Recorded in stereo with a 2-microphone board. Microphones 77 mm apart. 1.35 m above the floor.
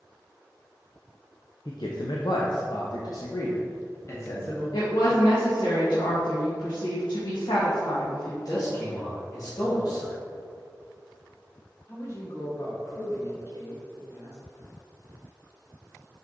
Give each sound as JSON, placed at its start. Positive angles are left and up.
{"t": 1.6, "sound": "a man speaking", "side_deg": 65, "distance_m": 0.7}
{"t": 4.7, "sound": "a woman speaking", "side_deg": 85, "distance_m": 1.5}
{"t": 8.4, "sound": "a man speaking", "side_deg": 50, "distance_m": 2.0}
{"t": 11.9, "sound": "a woman speaking", "side_deg": 40, "distance_m": 2.0}